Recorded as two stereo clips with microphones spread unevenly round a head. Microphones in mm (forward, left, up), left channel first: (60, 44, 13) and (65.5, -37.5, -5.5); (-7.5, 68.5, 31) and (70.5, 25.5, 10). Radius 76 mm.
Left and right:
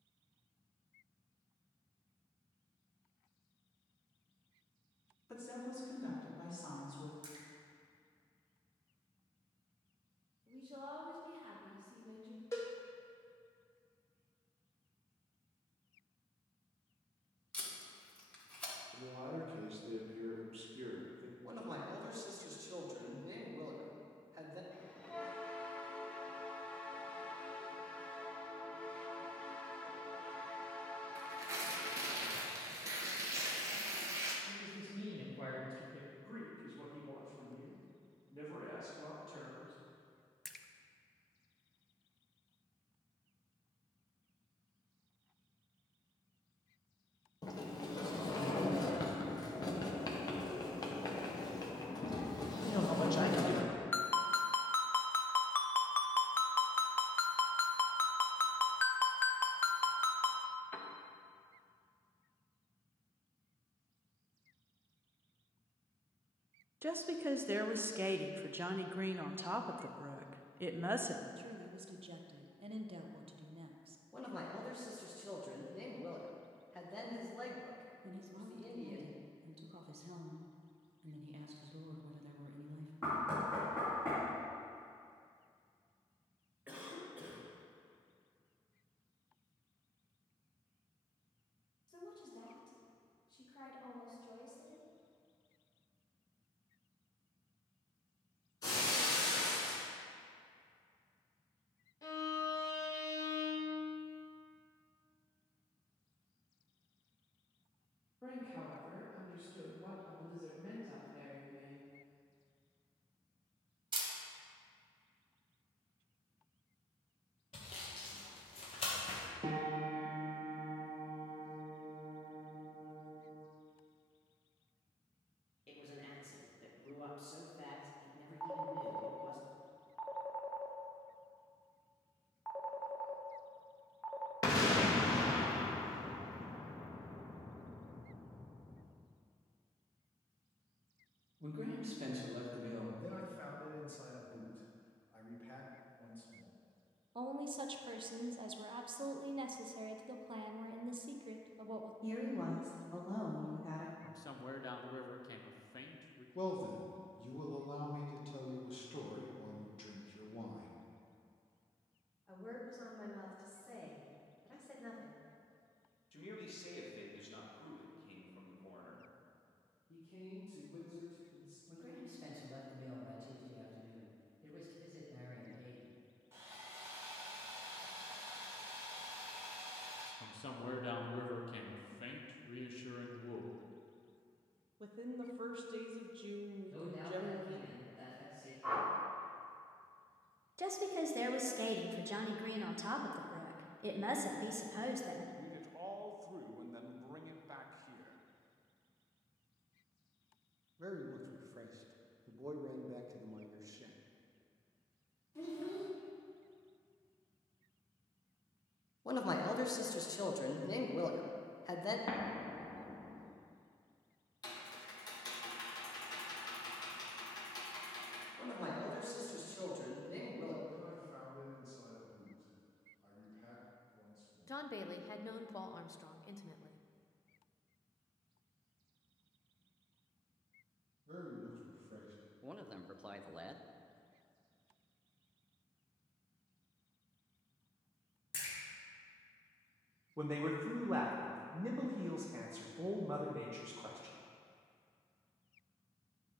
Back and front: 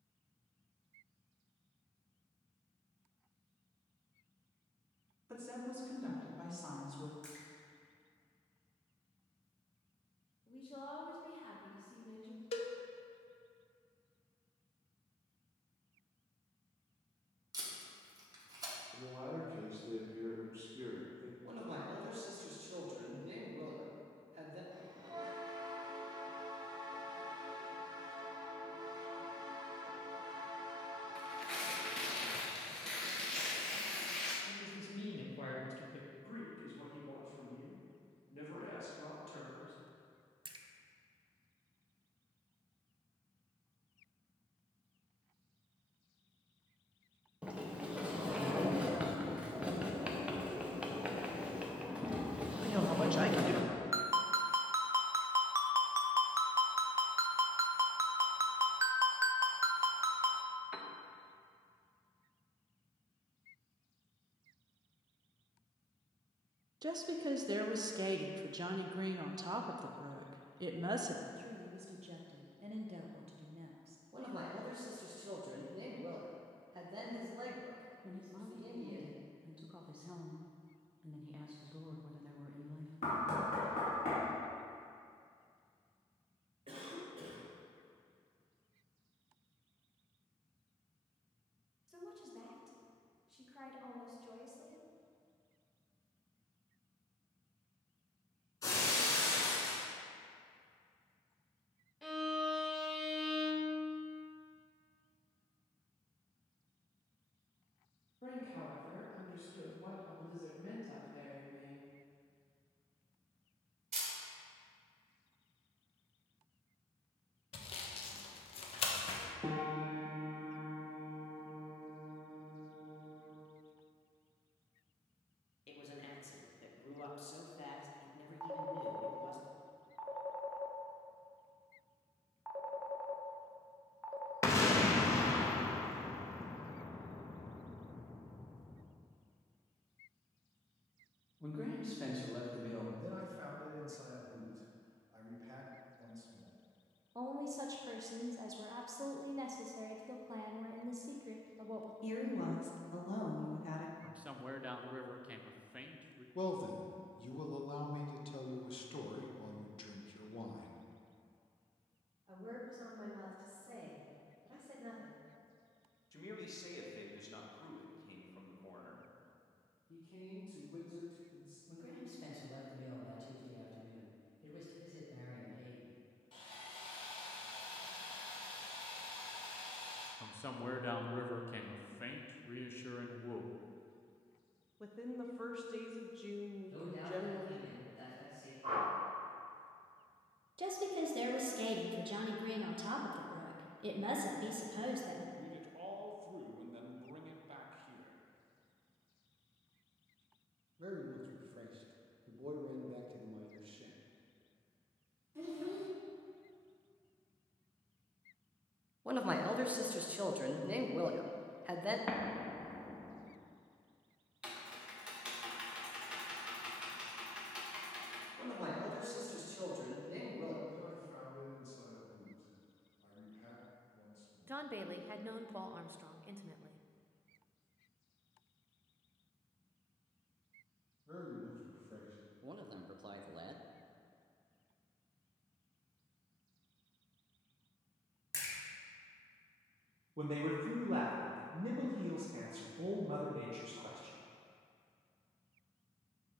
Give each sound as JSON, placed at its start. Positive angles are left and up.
{"t": 5.3, "sound": "a woman speaking", "azimuth_deg": 35, "distance_m": 3.0}
{"t": 7.2, "sound": "a splash", "azimuth_deg": -135, "distance_m": 0.6}
{"t": 10.5, "sound": "a woman speaking", "azimuth_deg": -150, "distance_m": 1.1}
{"t": 12.5, "sound": "a cowbell", "azimuth_deg": 170, "distance_m": 0.6}
{"t": 17.5, "sound": "tape being pulled", "azimuth_deg": 25, "distance_m": 2.0}
{"t": 18.9, "sound": "a man speaking", "azimuth_deg": -105, "distance_m": 1.0}
{"t": 21.4, "sound": "a man speaking", "azimuth_deg": -35, "distance_m": 1.7}
{"t": 24.7, "sound": "a bell", "azimuth_deg": 15, "distance_m": 0.9}
{"t": 31.1, "sound": "tearing paper", "azimuth_deg": -145, "distance_m": 0.6}
{"t": 34.5, "sound": "a man speaking", "azimuth_deg": 150, "distance_m": 1.2}
{"t": 36.2, "sound": "a man speaking", "azimuth_deg": 160, "distance_m": 2.0}
{"t": 40.5, "sound": "a splash", "azimuth_deg": 5, "distance_m": 0.6}
{"t": 47.4, "sound": "a sliding door", "azimuth_deg": 45, "distance_m": 1.0}
{"t": 52.6, "sound": "a man speaking", "azimuth_deg": 50, "distance_m": 0.9}
{"t": 53.9, "sound": "a ringtone", "azimuth_deg": 35, "distance_m": 0.7}
{"t": 60.7, "sound": "a piano", "azimuth_deg": 75, "distance_m": 0.7}
{"t": 66.8, "sound": "a woman speaking", "azimuth_deg": -35, "distance_m": 0.6}
{"t": 71.4, "sound": "a woman speaking", "azimuth_deg": -75, "distance_m": 0.6}
{"t": 74.1, "sound": "a man speaking", "azimuth_deg": 15, "distance_m": 1.0}
{"t": 78.0, "sound": "a woman speaking", "azimuth_deg": -115, "distance_m": 0.7}
{"t": 83.0, "sound": "knocking", "azimuth_deg": 170, "distance_m": 2.5}
{"t": 86.7, "sound": "a cough", "azimuth_deg": -15, "distance_m": 2.5}
{"t": 91.9, "sound": "a woman speaking", "azimuth_deg": 55, "distance_m": 2.0}
{"t": 98.6, "sound": "breaking glass", "azimuth_deg": 125, "distance_m": 2.5}
{"t": 102.0, "sound": "a violin", "azimuth_deg": 70, "distance_m": 0.8}
{"t": 108.2, "sound": "a woman speaking", "azimuth_deg": 175, "distance_m": 1.9}
{"t": 113.9, "sound": "a camera shutter", "azimuth_deg": -65, "distance_m": 1.6}
{"t": 117.5, "sound": "sawing", "azimuth_deg": 140, "distance_m": 1.0}
{"t": 119.4, "sound": "a piano", "azimuth_deg": -105, "distance_m": 0.6}
{"t": 125.7, "sound": "a man speaking", "azimuth_deg": 145, "distance_m": 1.3}
{"t": 128.4, "sound": "a phone ringing", "azimuth_deg": 80, "distance_m": 0.6}
{"t": 134.4, "sound": "an explosion", "azimuth_deg": 120, "distance_m": 0.9}
{"t": 141.4, "sound": "a man speaking", "azimuth_deg": -125, "distance_m": 1.0}
{"t": 143.0, "sound": "a man speaking", "azimuth_deg": 20, "distance_m": 1.9}
{"t": 147.2, "sound": "a woman speaking", "azimuth_deg": -80, "distance_m": 0.6}
{"t": 152.0, "sound": "a woman speaking", "azimuth_deg": 170, "distance_m": 1.0}
{"t": 154.0, "sound": "a man speaking", "azimuth_deg": 50, "distance_m": 0.8}
{"t": 156.3, "sound": "a man speaking", "azimuth_deg": 130, "distance_m": 0.9}
{"t": 162.3, "sound": "a woman speaking", "azimuth_deg": 15, "distance_m": 1.5}
{"t": 166.1, "sound": "a man speaking", "azimuth_deg": 100, "distance_m": 1.4}
{"t": 169.9, "sound": "a man speaking", "azimuth_deg": 115, "distance_m": 1.2}
{"t": 171.7, "sound": "a man speaking", "azimuth_deg": -160, "distance_m": 2.0}
{"t": 176.3, "sound": "sawing", "azimuth_deg": -165, "distance_m": 0.7}
{"t": 180.2, "sound": "a man speaking", "azimuth_deg": 80, "distance_m": 0.9}
{"t": 184.8, "sound": "a woman speaking", "azimuth_deg": -110, "distance_m": 0.5}
{"t": 186.7, "sound": "a man speaking", "azimuth_deg": -175, "distance_m": 2.5}
{"t": 188.6, "sound": "a whoosh", "azimuth_deg": -10, "distance_m": 2.5}
{"t": 190.6, "sound": "a woman speaking", "azimuth_deg": -35, "distance_m": 0.9}
{"t": 195.3, "sound": "a man speaking", "azimuth_deg": -35, "distance_m": 0.8}
{"t": 200.8, "sound": "a man speaking", "azimuth_deg": -40, "distance_m": 0.8}
{"t": 205.3, "sound": "a child speaking", "azimuth_deg": 40, "distance_m": 2.0}
{"t": 209.1, "sound": "a man speaking", "azimuth_deg": 50, "distance_m": 0.8}
{"t": 212.1, "sound": "an explosion", "azimuth_deg": 80, "distance_m": 1.2}
{"t": 214.4, "sound": "typing on a keyboard", "azimuth_deg": 50, "distance_m": 1.8}
{"t": 218.4, "sound": "a man speaking", "azimuth_deg": 30, "distance_m": 2.5}
{"t": 220.7, "sound": "a man speaking", "azimuth_deg": 165, "distance_m": 1.8}
{"t": 224.5, "sound": "a woman speaking", "azimuth_deg": 40, "distance_m": 0.6}
{"t": 231.1, "sound": "a man speaking", "azimuth_deg": -110, "distance_m": 1.2}
{"t": 232.4, "sound": "a man speaking", "azimuth_deg": -15, "distance_m": 0.6}
{"t": 238.3, "sound": "a splash", "azimuth_deg": 105, "distance_m": 1.9}
{"t": 240.2, "sound": "a man speaking", "azimuth_deg": -30, "distance_m": 0.9}